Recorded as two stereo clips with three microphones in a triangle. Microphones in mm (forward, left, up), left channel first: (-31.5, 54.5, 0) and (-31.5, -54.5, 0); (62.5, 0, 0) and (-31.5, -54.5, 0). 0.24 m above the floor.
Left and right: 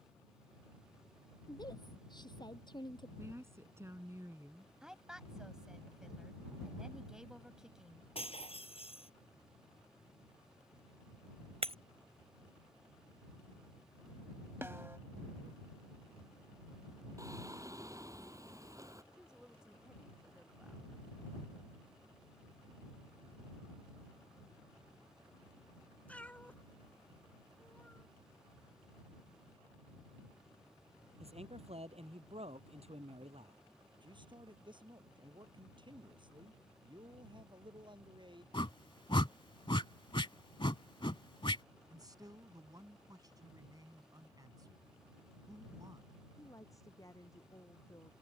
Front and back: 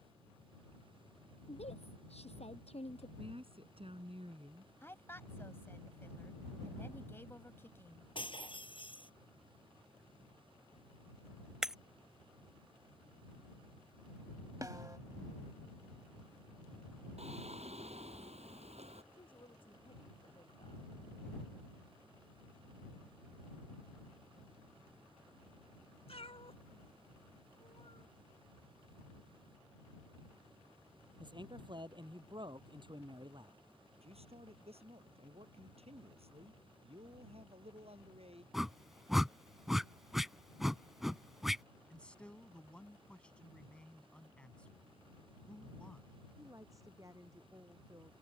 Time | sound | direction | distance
1.5 | a woman speaking | 40° left | ?
3.2 | a woman speaking | 150° right | ?
4.8 | a woman speaking | 10° right | ?
8.2 | breaking glass | 65° left | ?
11.6 | breaking glass | 65° right | ?
14.6 | a snare drum | 140° right | ?
17.2 | singing | 150° right | ?
19.1 | a woman speaking | 5° right | ?
26.1 | a cat meowing | 15° left | ?
31.2 | a man speaking | 105° right | ?
34.0 | a man speaking | 130° right | ?
38.5 | a whoosh | 125° left | ?
41.9 | a man speaking | 50° right | ?
46.4 | a woman speaking | 150° left | ?